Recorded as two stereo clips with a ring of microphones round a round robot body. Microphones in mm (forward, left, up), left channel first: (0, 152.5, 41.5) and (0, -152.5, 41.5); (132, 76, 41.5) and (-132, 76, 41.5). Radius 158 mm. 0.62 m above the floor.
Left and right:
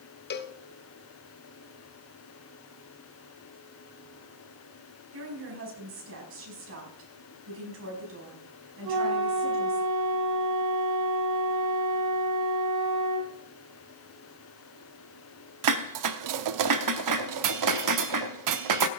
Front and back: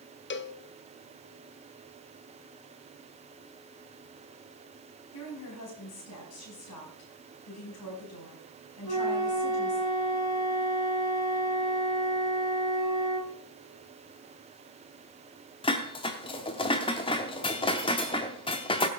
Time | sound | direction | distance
0.3 | a cowbell | 40° left | 1.0 m
5.1 | a woman speaking | 40° right | 5 m
8.8 | a flute | 35° right | 8 m
15.6 | dishes clattering | 70° right | 0.8 m